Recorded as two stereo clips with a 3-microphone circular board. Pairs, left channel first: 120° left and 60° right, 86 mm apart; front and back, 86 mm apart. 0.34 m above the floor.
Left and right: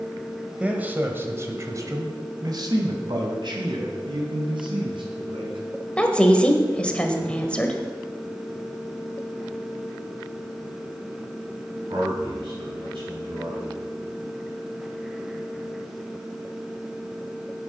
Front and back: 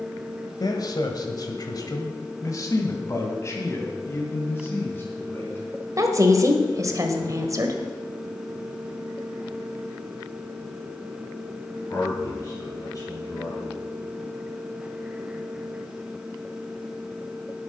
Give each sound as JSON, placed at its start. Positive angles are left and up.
{"t": 0.6, "sound": "a man speaking", "azimuth_deg": 10, "distance_m": 1.6}
{"t": 6.0, "sound": "a woman speaking", "azimuth_deg": -170, "distance_m": 1.3}
{"t": 11.9, "sound": "a man speaking", "azimuth_deg": -50, "distance_m": 5.0}